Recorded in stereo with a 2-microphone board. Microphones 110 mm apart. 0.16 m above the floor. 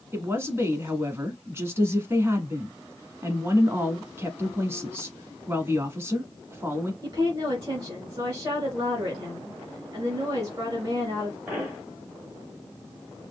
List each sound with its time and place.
0.1 s a woman speaking: 20° right (ahead or behind), 1.3 m
7.0 s a woman speaking: 30° right (ahead or behind), 2 m
11.5 s a pop: 15° right (ahead or behind), 3 m